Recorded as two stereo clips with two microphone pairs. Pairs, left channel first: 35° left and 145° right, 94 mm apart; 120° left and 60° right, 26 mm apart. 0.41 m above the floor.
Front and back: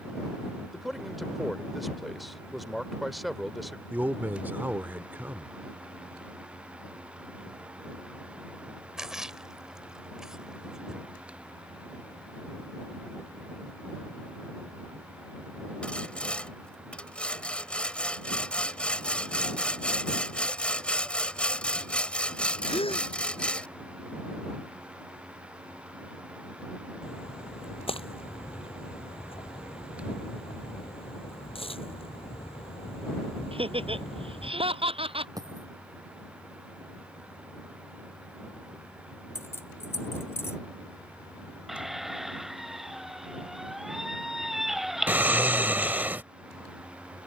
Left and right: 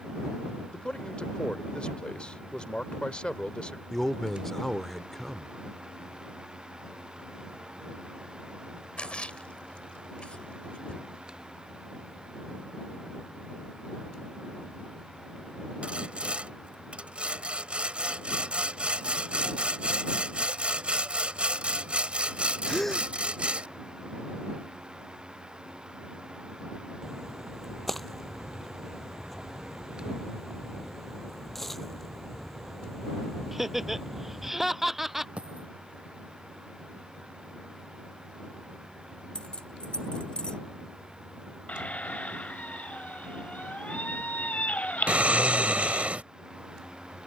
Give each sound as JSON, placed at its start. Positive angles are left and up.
{"t": 0.7, "sound": "a man speaking", "azimuth_deg": 125}
{"t": 3.9, "sound": "a man speaking", "azimuth_deg": 180}
{"t": 9.0, "sound": "a splash", "azimuth_deg": 130}
{"t": 15.8, "sound": "sawing", "azimuth_deg": -40}
{"t": 22.7, "sound": "a gasp", "azimuth_deg": 40}
{"t": 27.0, "sound": "a splash", "azimuth_deg": 40}
{"t": 33.5, "sound": "laughter", "azimuth_deg": -140}
{"t": 35.4, "sound": "a dropped coin", "azimuth_deg": -95}
{"t": 39.4, "sound": "keys jangling", "azimuth_deg": 90}
{"t": 41.7, "sound": "a squeak", "azimuth_deg": 125}
{"t": 45.1, "sound": "snoring", "azimuth_deg": -75}